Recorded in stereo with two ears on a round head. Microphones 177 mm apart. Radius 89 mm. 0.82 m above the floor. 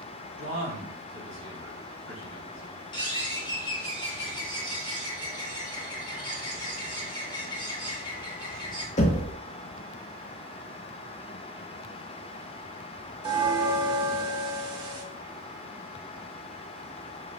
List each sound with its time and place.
0.4 s a man speaking: 75° left (ahead or behind), 1.9 m
2.9 s a bird: 20° left (ahead or behind), 0.9 m
9.0 s knocking: 35° left (ahead or behind), 0.6 m
13.2 s a bell: 25° right (ahead or behind), 1.1 m